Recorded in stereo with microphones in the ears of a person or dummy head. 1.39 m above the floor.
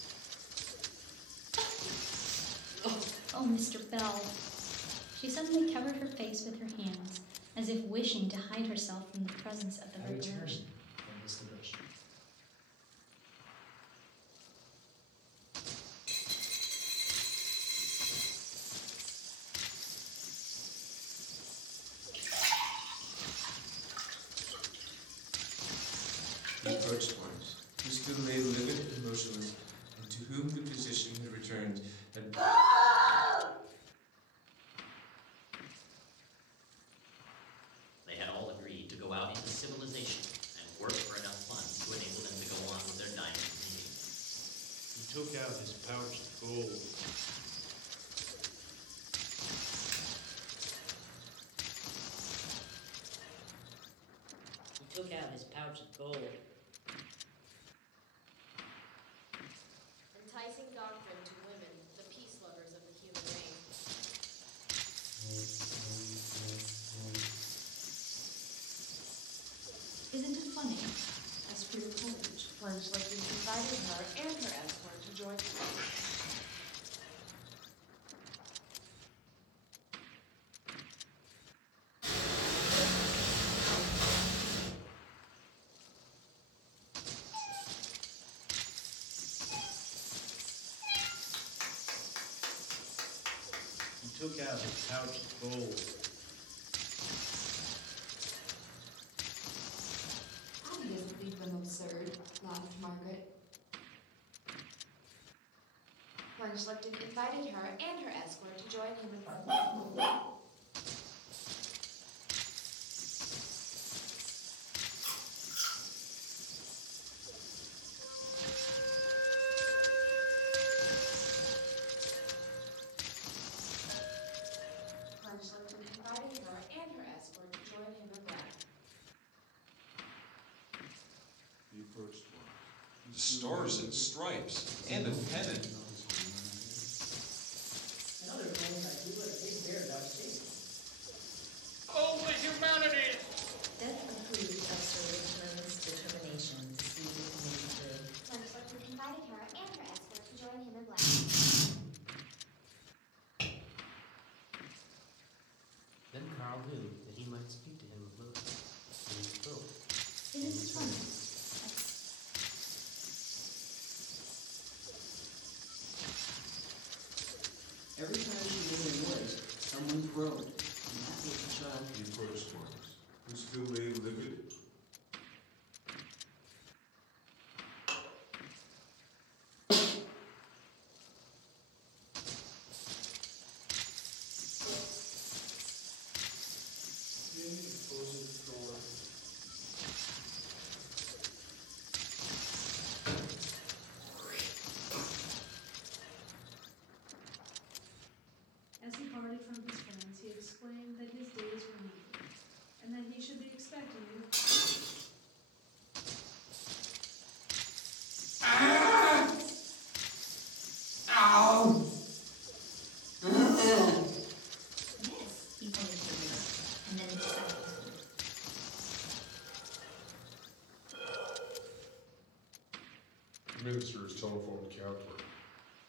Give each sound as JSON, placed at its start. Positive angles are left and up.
{"t": 1.6, "sound": "crying", "side_deg": -35, "distance_m": 0.5}
{"t": 3.3, "sound": "a woman speaking", "side_deg": -10, "distance_m": 0.5}
{"t": 10.0, "sound": "a man speaking", "side_deg": 45, "distance_m": 1.7}
{"t": 16.1, "sound": "a dropped coin", "side_deg": 30, "distance_m": 1.6}
{"t": 22.1, "sound": "a splash", "side_deg": -20, "distance_m": 0.6}
{"t": 26.6, "sound": "a man speaking", "side_deg": -55, "distance_m": 0.8}
{"t": 32.4, "sound": "a scream", "side_deg": -30, "distance_m": 1.4}
{"t": 38.1, "sound": "a man speaking", "side_deg": 60, "distance_m": 0.8}
{"t": 45.0, "sound": "a man speaking", "side_deg": -50, "distance_m": 0.6}
{"t": 49.9, "sound": "scissors", "side_deg": -15, "distance_m": 0.5}
{"t": 54.8, "sound": "a man speaking", "side_deg": -40, "distance_m": 0.5}
{"t": 60.1, "sound": "a woman speaking", "side_deg": -55, "distance_m": 0.6}
{"t": 65.1, "sound": "a whoosh", "side_deg": 35, "distance_m": 1.6}
{"t": 70.1, "sound": "a woman speaking", "side_deg": -60, "distance_m": 0.7}
{"t": 72.6, "sound": "a woman speaking", "side_deg": 0, "distance_m": 0.6}
{"t": 75.5, "sound": "a squeak", "side_deg": 5, "distance_m": 0.5}
{"t": 82.0, "sound": "breathing", "side_deg": 50, "distance_m": 2.0}
{"t": 87.3, "sound": "a cat meowing", "side_deg": 35, "distance_m": 1.2}
{"t": 91.3, "sound": "a clap", "side_deg": 70, "distance_m": 0.9}
{"t": 94.0, "sound": "a man speaking", "side_deg": -5, "distance_m": 0.8}
{"t": 100.6, "sound": "a woman speaking", "side_deg": 75, "distance_m": 1.0}
{"t": 106.4, "sound": "a woman speaking", "side_deg": -50, "distance_m": 0.7}
{"t": 109.3, "sound": "a dog barking", "side_deg": -10, "distance_m": 1.0}
{"t": 115.0, "sound": "chewing", "side_deg": 35, "distance_m": 1.7}
{"t": 118.0, "sound": "a flute", "side_deg": 50, "distance_m": 2.0}
{"t": 123.9, "sound": "a clink", "side_deg": 65, "distance_m": 0.6}
{"t": 125.2, "sound": "a woman speaking", "side_deg": 80, "distance_m": 1.8}
{"t": 131.7, "sound": "a man speaking", "side_deg": -40, "distance_m": 1.0}
{"t": 133.1, "sound": "a man speaking", "side_deg": 0, "distance_m": 0.7}
{"t": 134.8, "sound": "a man speaking", "side_deg": 45, "distance_m": 2.0}
{"t": 138.2, "sound": "a man speaking", "side_deg": 75, "distance_m": 2.0}
{"t": 141.9, "sound": "a shout", "side_deg": -35, "distance_m": 0.5}
{"t": 143.8, "sound": "a woman speaking", "side_deg": -40, "distance_m": 0.7}
{"t": 148.3, "sound": "a woman speaking", "side_deg": 30, "distance_m": 1.4}
{"t": 151.0, "sound": "a drill", "side_deg": 70, "distance_m": 1.7}
{"t": 153.4, "sound": "tapping", "side_deg": 20, "distance_m": 1.2}
{"t": 156.1, "sound": "a man speaking", "side_deg": 25, "distance_m": 0.6}
{"t": 160.3, "sound": "a woman speaking", "side_deg": 45, "distance_m": 1.4}
{"t": 161.8, "sound": "a dropped coin", "side_deg": -15, "distance_m": 0.8}
{"t": 168.0, "sound": "a woman speaking", "side_deg": 80, "distance_m": 1.6}
{"t": 171.9, "sound": "a man speaking", "side_deg": 45, "distance_m": 0.6}
{"t": 174.5, "sound": "dishes clattering", "side_deg": -25, "distance_m": 0.9}
{"t": 179.7, "sound": "a snare drum", "side_deg": 25, "distance_m": 0.9}
{"t": 184.7, "sound": "a snare drum", "side_deg": 80, "distance_m": 2.0}
{"t": 187.3, "sound": "a drawer", "side_deg": 55, "distance_m": 1.8}
{"t": 194.0, "sound": "throat clearing", "side_deg": 20, "distance_m": 1.6}
{"t": 198.8, "sound": "a woman speaking", "side_deg": 10, "distance_m": 0.8}
{"t": 204.3, "sound": "breaking glass", "side_deg": 25, "distance_m": 0.8}
{"t": 208.4, "sound": "a shout", "side_deg": 70, "distance_m": 2.0}
{"t": 215.0, "sound": "a woman speaking", "side_deg": -40, "distance_m": 1.1}
{"t": 217.1, "sound": "breathing", "side_deg": -25, "distance_m": 1.1}
{"t": 223.6, "sound": "a man speaking", "side_deg": 30, "distance_m": 0.6}